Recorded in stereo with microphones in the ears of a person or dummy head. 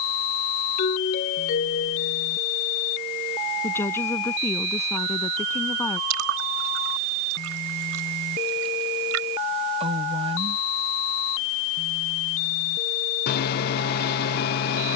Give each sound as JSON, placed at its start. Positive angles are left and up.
{"t": 0.8, "sound": "a doorbell", "side_deg": 50}
{"t": 3.6, "sound": "a woman speaking", "side_deg": 20}
{"t": 6.1, "sound": "a splash", "side_deg": -80}
{"t": 9.8, "sound": "a woman speaking", "side_deg": -25}
{"t": 13.3, "sound": "a microwave", "side_deg": 55}